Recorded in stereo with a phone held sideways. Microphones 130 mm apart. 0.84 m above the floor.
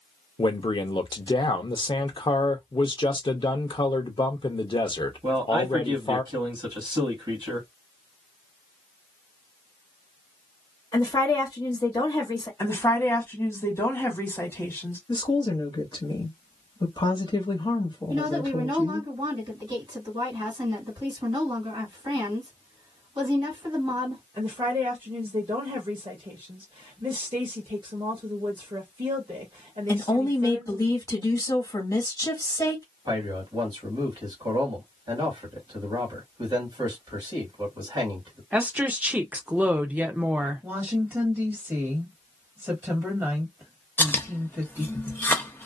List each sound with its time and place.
0.4 s a man speaking: 40° left (ahead or behind), 0.5 m
5.2 s a man speaking: 40° right (ahead or behind), 1.6 m
10.9 s a woman speaking: 30° left (ahead or behind), 1.3 m
12.6 s a woman speaking: 20° left (ahead or behind), 1.4 m
15.1 s a woman speaking: 35° left (ahead or behind), 1.1 m
18.1 s a woman speaking: 35° right (ahead or behind), 1.6 m
24.4 s a woman speaking: 40° right (ahead or behind), 0.8 m
29.9 s a woman speaking: 30° left (ahead or behind), 1.5 m
33.1 s a man speaking: 35° right (ahead or behind), 1.6 m
38.5 s a woman speaking: 10° right (ahead or behind), 0.5 m
40.6 s a woman speaking: 20° right (ahead or behind), 1.3 m
44.0 s chewing: 15° left (ahead or behind), 0.6 m